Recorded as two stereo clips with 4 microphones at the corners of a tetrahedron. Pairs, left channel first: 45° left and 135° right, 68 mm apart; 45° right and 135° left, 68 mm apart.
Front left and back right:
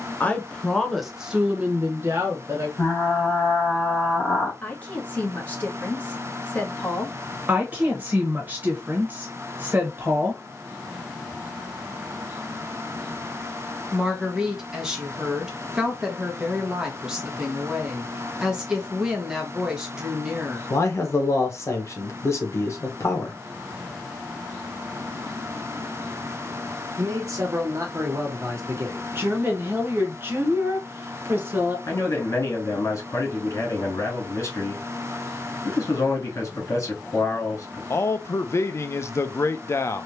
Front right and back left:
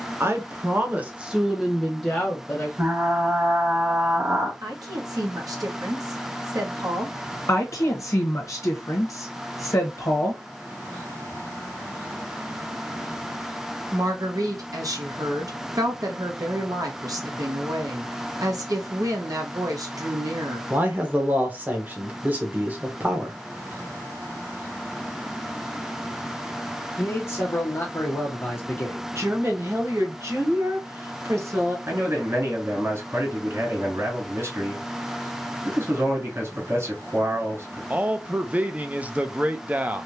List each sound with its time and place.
0.2 s a woman speaking: 110° left, 1.0 m; by 2.7 s 110° right, 1.2 m
2.8 s frying: 95° left, 1.6 m
4.6 s a woman speaking: 110° left, 1.1 m
7.5 s a woman speaking: 80° right, 1.2 m
13.9 s a woman speaking: 145° left, 1.3 m
20.7 s a man speaking: 80° left, 1.3 m
27.0 s a man speaking: 95° right, 0.9 m
29.1 s a woman speaking: 170° left, 1.5 m
31.9 s a man speaking: 90° left, 2 m
37.9 s a man speaking: 80° left, 0.5 m